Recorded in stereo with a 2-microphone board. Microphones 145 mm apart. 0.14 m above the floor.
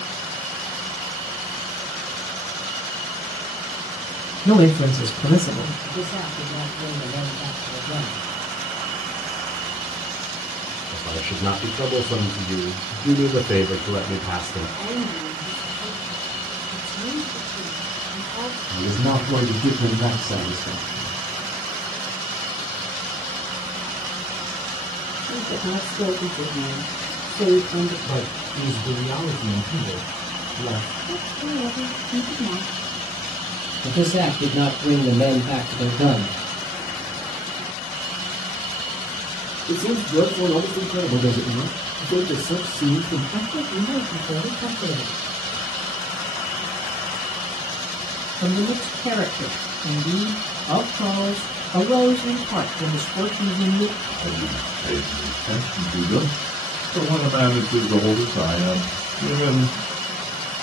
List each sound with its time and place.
4.5 s a man speaking: 40° left (ahead or behind), 1.4 m
5.8 s a man speaking: 55° right (ahead or behind), 2.5 m
10.9 s a man speaking: 20° right (ahead or behind), 1.2 m
14.8 s a woman speaking: 40° right (ahead or behind), 1.5 m
18.7 s a man speaking: 60° right (ahead or behind), 2 m
25.2 s a woman speaking: 35° right (ahead or behind), 2.5 m
28.1 s a man speaking: 15° left (ahead or behind), 1.3 m
31.1 s a woman speaking: 40° right (ahead or behind), 2.5 m
33.8 s a man speaking: 60° right (ahead or behind), 2.5 m
39.7 s a man speaking: 20° left (ahead or behind), 2 m
43.3 s a man speaking: 50° right (ahead or behind), 3 m
48.4 s a man speaking: 25° right (ahead or behind), 1.2 m
54.0 s a man speaking: 40° right (ahead or behind), 2.5 m